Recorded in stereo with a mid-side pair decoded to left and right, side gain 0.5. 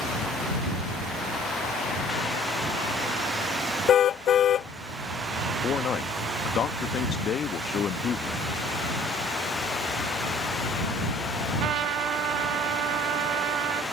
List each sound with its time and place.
3.9 s a car horn: 55° left
5.6 s a man speaking: 50° left
11.6 s a trumpet: 70° right